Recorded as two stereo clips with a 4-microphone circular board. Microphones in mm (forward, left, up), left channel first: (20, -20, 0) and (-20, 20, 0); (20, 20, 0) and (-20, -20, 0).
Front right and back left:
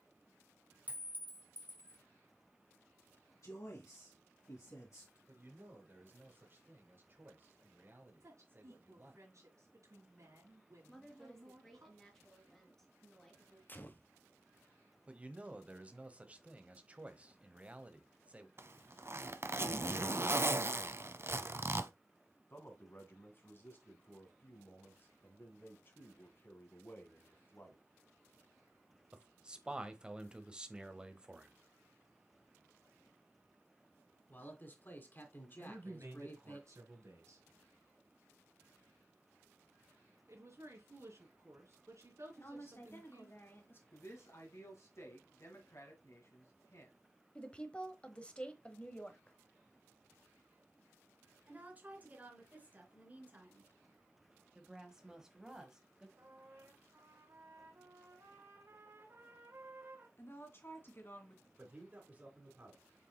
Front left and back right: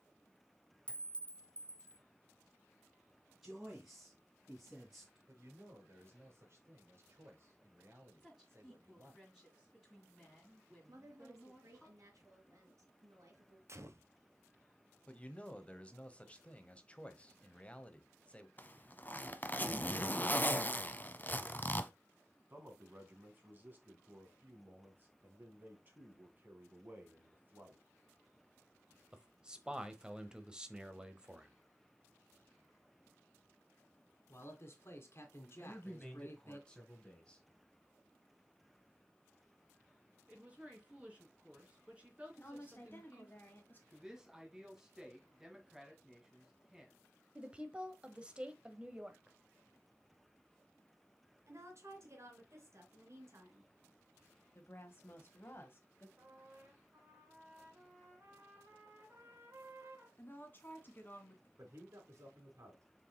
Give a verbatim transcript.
Joyce, he said. But you know there is no such thing as choice in reality. Such equal friendships between men, women. Motherhood is a great and natural event in the life of your child. But you know there is no such thing as choice in reality. Say. Some of the regiments resisted for a few moments, and then they too were carried away in the flight. A spy fell into the snare laid for him. While at this place, Captain Jack and his brave men several days. It was very foolish, of course, but she felt an almost identical variant. To this ideal state, democratic nation can. To the people of the state of New York. And I'll try to get on with this stuff in the meantime. The brass must rust. The and I'll try to get on with. But he that was up in the palace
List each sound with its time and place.
0.9 s a clink: 95° left, 0.9 m
3.4 s a man speaking: 55° right, 2.5 m
5.3 s a man speaking: 175° right, 3.5 m
8.2 s a woman speaking: 140° left, 4 m
10.9 s a woman speaking: 130° right, 2 m
13.7 s a gunshot: 100° right, 1.0 m
15.1 s a man speaking: 95° left, 1.1 m
18.6 s a zipper: 100° left, 0.7 m
22.5 s a man speaking: 85° right, 2.5 m
29.1 s a man speaking: 175° left, 1.1 m
34.3 s a man speaking: 5° left, 2.5 m
35.6 s a man speaking: 120° left, 4 m
40.3 s a woman speaking: 160° left, 4 m
42.4 s a woman speaking: straight ahead, 2.5 m
43.9 s a man speaking: 55° right, 2.5 m
47.4 s a woman speaking: 90° right, 1.1 m
51.5 s a woman speaking: 165° right, 3 m
54.5 s a woman speaking: 60° left, 1.3 m
56.2 s a trumpet: straight behind, 2.5 m
60.2 s a woman speaking: 5° right, 2 m
61.6 s a man speaking: 170° right, 3.5 m